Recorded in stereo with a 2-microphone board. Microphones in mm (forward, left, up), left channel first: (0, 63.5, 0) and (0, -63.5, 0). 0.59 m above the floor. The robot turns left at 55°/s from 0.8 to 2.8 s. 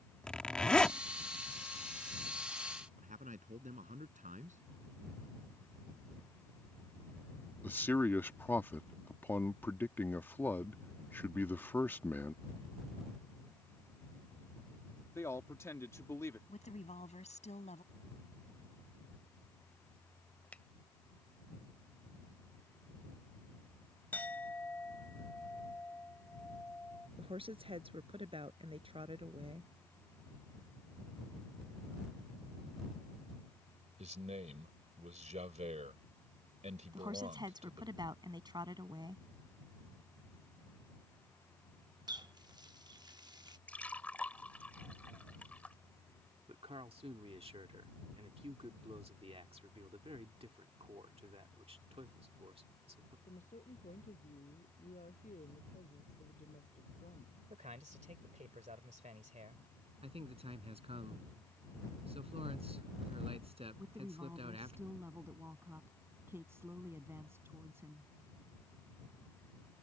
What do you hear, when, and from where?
0.2 s a zipper: 10° left (ahead or behind); by 1.0 s centre (ahead or behind)
3.0 s a man speaking: 85° right
7.6 s a man speaking: 15° left (ahead or behind)
15.2 s a man speaking: 20° left (ahead or behind)
16.5 s a woman speaking: 65° left (ahead or behind)
20.5 s a finger snap: 10° left (ahead or behind)
24.1 s a clink: 15° left (ahead or behind)
27.2 s a woman speaking: 45° right (ahead or behind)
34.0 s a man speaking: 65° right (ahead or behind)
36.9 s a woman speaking: 35° right (ahead or behind)
42.1 s a running tap: 35° right (ahead or behind)
43.7 s a splash: 10° left (ahead or behind)
46.5 s a man speaking: 50° right (ahead or behind)
53.3 s a woman speaking: 80° left
57.5 s a man speaking: 70° right (ahead or behind)
60.0 s a man speaking: 50° right (ahead or behind)
63.8 s a woman speaking: 20° right (ahead or behind)